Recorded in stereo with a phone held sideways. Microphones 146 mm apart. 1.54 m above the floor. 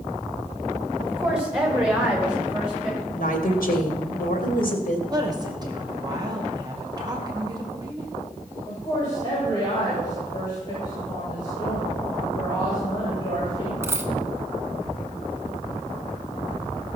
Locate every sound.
1.0 s a woman speaking: 5° right (ahead or behind), 4.5 m
3.1 s a woman speaking: 75° left (ahead or behind), 2.5 m
5.1 s a woman speaking: 25° right (ahead or behind), 2.0 m
8.7 s a woman speaking: 25° left (ahead or behind), 7.5 m
13.8 s a dropped coin: 15° right (ahead or behind), 1.5 m